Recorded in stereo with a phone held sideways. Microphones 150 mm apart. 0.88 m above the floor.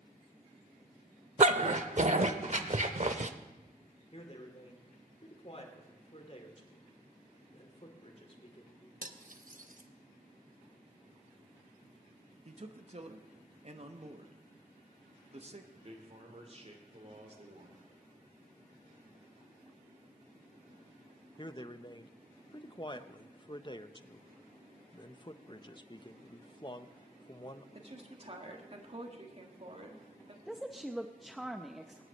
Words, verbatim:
Here they remained pretty quiet for a day or two. And footbridges began to be. He took the tiller and unmoored. The sick big farmers shaped the laws they wanted. Here they remained pretty quietly for a day or two. Then footbridges began to be flung from one. The troops retired, and poetry came forward. Doesn't she look charming?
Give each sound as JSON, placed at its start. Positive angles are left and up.
{"t": 1.4, "sound": "a dog barking", "side_deg": -50, "distance_m": 0.8}
{"t": 4.1, "sound": "a man speaking", "side_deg": 45, "distance_m": 2.5}
{"t": 9.0, "sound": "cutlery clinking", "side_deg": -65, "distance_m": 0.9}
{"t": 12.4, "sound": "a man speaking", "side_deg": -45, "distance_m": 1.0}
{"t": 15.7, "sound": "a man speaking", "side_deg": -45, "distance_m": 2.5}
{"t": 21.4, "sound": "a man speaking", "side_deg": 30, "distance_m": 0.6}
{"t": 27.8, "sound": "a woman speaking", "side_deg": -45, "distance_m": 1.7}
{"t": 30.5, "sound": "a woman speaking", "side_deg": -5, "distance_m": 0.5}